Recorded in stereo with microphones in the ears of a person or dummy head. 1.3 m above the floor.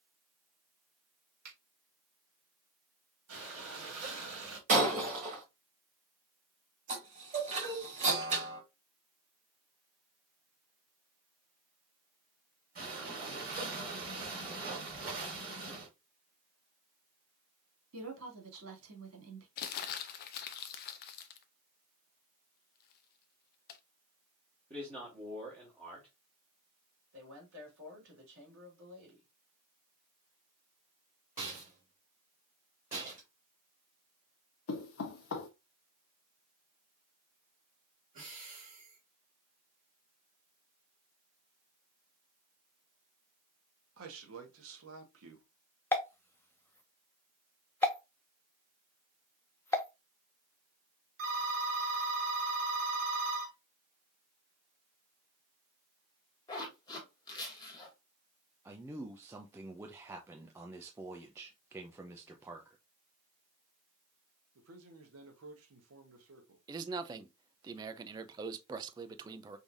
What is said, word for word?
Firopovich left him with an ind. But is not war an art? They went, therefore, to the chamber of the lady. I should like to slap you. I knew something would happen on this voyage, came from Mister Parker. The prisoners then approached and formed a circle. It is nothing, the American interposed brusquely between Parker.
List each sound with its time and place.
1.4 s a finger snap: 80° right, 2.5 m
3.3 s breathing: 85° right, 3 m
4.7 s breaking glass: 35° right (ahead or behind), 1.5 m
6.9 s a chime: 35° right (ahead or behind), 3.5 m
12.8 s breathing: 45° right (ahead or behind), 3.5 m
17.9 s a woman speaking: 80° right, 2.5 m
19.6 s crumpling: 45° left (ahead or behind), 0.6 m
24.7 s a man speaking: 30° right (ahead or behind), 1.3 m
27.1 s a man speaking: 70° right (ahead or behind), 3.5 m
31.4 s a rattle: 40° right (ahead or behind), 2.5 m
34.7 s knocking: 75° left (ahead or behind), 1.0 m
38.1 s breathing: 40° right (ahead or behind), 3 m
44.0 s a man speaking: 75° right (ahead or behind), 1.5 m
45.9 s a pop: 15° left (ahead or behind), 0.7 m
51.2 s a phone ringing: 75° right (ahead or behind), 2 m
56.5 s a zipper: 20° left (ahead or behind), 1.8 m
58.6 s a man speaking: 10° right (ahead or behind), 0.6 m
64.5 s a man speaking: 75° right (ahead or behind), 1.3 m
66.7 s a man speaking: 20° right (ahead or behind), 0.5 m